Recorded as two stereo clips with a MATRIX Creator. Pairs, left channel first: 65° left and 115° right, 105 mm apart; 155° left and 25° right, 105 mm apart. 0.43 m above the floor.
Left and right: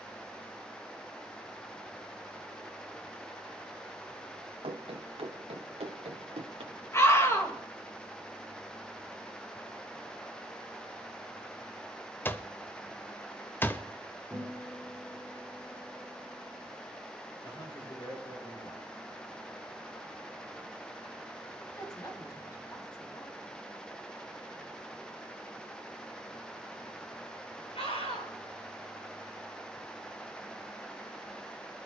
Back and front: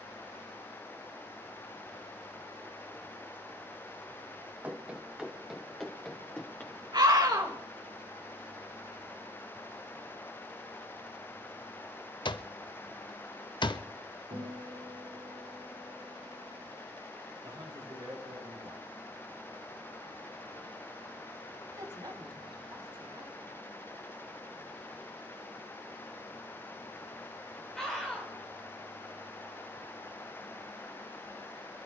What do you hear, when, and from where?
4.6 s running footsteps: 95° right, 1.8 m; by 6.7 s 130° right, 2 m
6.9 s a scream: 10° left, 2 m
12.2 s an alarm clock: 135° left, 0.8 m
14.3 s a guitar: 25° right, 7.5 m
17.4 s a man speaking: 25° left, 8.5 m
21.7 s a woman speaking: 20° left, 3 m
27.8 s a scream: 75° left, 7 m